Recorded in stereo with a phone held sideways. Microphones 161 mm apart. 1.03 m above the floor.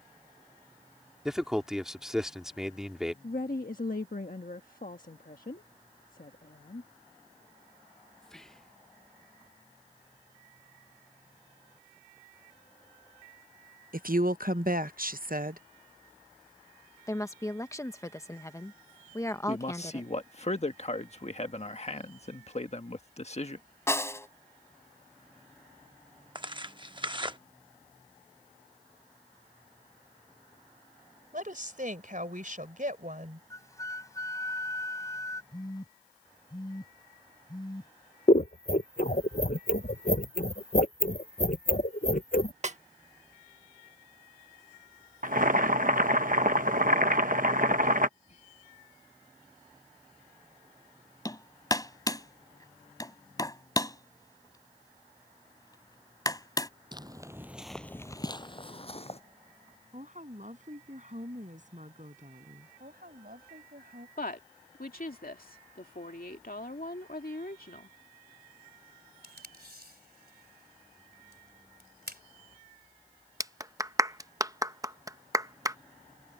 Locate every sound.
1.2 s a man speaking: 5° right (ahead or behind)
3.2 s a woman speaking: 60° left (ahead or behind)
8.2 s whispering: 5° left (ahead or behind)
13.9 s a woman speaking: 60° right (ahead or behind)
17.1 s a woman speaking: 20° left (ahead or behind)
19.5 s a man speaking: 45° left (ahead or behind)
23.9 s a snare drum: 15° left (ahead or behind)
26.4 s tearing paper: 30° right (ahead or behind)
31.3 s a woman speaking: 55° right (ahead or behind)
33.5 s a flute: 20° left (ahead or behind)
35.5 s a phone buzzing: 25° left (ahead or behind)
38.3 s scissors: 60° left (ahead or behind)
42.6 s a snare drum: 45° right (ahead or behind)
45.2 s boiling: 55° right (ahead or behind)
48.2 s whispering: 45° left (ahead or behind)
51.2 s hammering: 20° left (ahead or behind)
56.9 s footsteps: 30° right (ahead or behind); by 59.2 s 40° left (ahead or behind)
59.9 s a woman speaking: 50° right (ahead or behind)
62.8 s a woman speaking: 70° right (ahead or behind)
64.2 s a woman speaking: 65° left (ahead or behind)
69.2 s tape being pulled: 80° right
73.4 s a clap: 20° right (ahead or behind)